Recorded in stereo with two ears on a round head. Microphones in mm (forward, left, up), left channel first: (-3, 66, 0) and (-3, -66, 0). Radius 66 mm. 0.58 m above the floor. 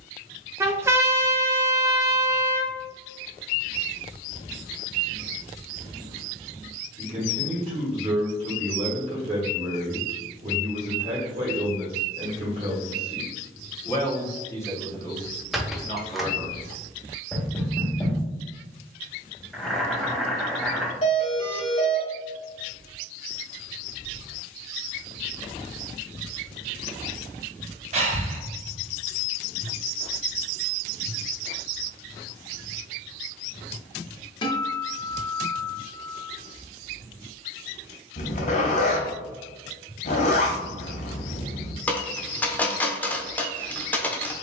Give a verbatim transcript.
He continued to observe till the eleventh of February, when he was attacked by illness and compelled to cease. "Well," he said with an oath, "it's not forever."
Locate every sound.
0.6 s a trumpet: 15° right (ahead or behind), 0.6 m
7.0 s a man speaking: 30° right (ahead or behind), 1.6 m
13.8 s a man speaking: 20° left (ahead or behind), 1.0 m
15.5 s a squeak: centre (ahead or behind), 0.7 m
17.3 s knocking: 15° left (ahead or behind), 1.2 m
19.5 s boiling: centre (ahead or behind), 0.8 m
21.0 s a doorbell: 35° left (ahead or behind), 1.4 m
27.9 s breathing: 45° right (ahead or behind), 1.1 m
34.4 s a guitar: 30° left (ahead or behind), 0.6 m
38.2 s a zipper: 45° left (ahead or behind), 1.0 m
41.9 s a dropped coin: 10° left (ahead or behind), 0.6 m